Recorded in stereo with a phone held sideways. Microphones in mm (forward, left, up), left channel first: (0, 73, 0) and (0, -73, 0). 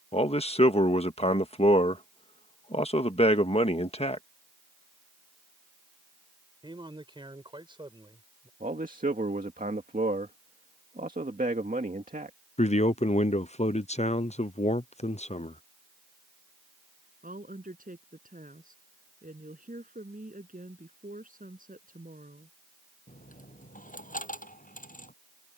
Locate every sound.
0.1 s a man speaking: 50° left (ahead or behind)
6.6 s a man speaking: 35° right (ahead or behind)
8.6 s a man speaking: 85° right
12.6 s a man speaking: 55° left (ahead or behind)
17.2 s a woman speaking: 85° right
23.1 s a dropped coin: 80° left